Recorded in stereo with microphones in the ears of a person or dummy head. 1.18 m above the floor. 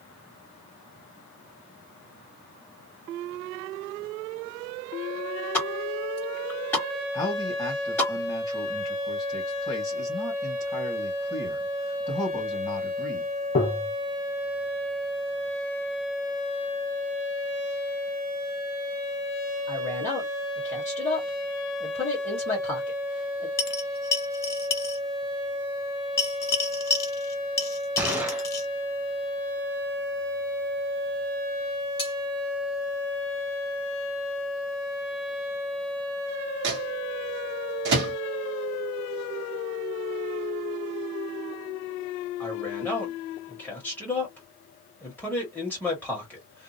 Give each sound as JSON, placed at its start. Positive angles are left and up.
{"t": 5.5, "sound": "a pop", "side_deg": 10, "distance_m": 1.4}
{"t": 7.1, "sound": "a man speaking", "side_deg": 15, "distance_m": 1.6}
{"t": 13.6, "sound": "tapping", "side_deg": 35, "distance_m": 0.8}
{"t": 19.7, "sound": "a man speaking", "side_deg": 10, "distance_m": 1.2}
{"t": 23.6, "sound": "a dropped coin", "side_deg": 15, "distance_m": 0.6}
{"t": 28.0, "sound": "a gunshot", "side_deg": -10, "distance_m": 0.5}
{"t": 32.0, "sound": "cutlery clinking", "side_deg": 25, "distance_m": 1.2}
{"t": 36.6, "sound": "a microwave", "side_deg": -60, "distance_m": 0.8}
{"t": 42.4, "sound": "a man speaking", "side_deg": 10, "distance_m": 1.3}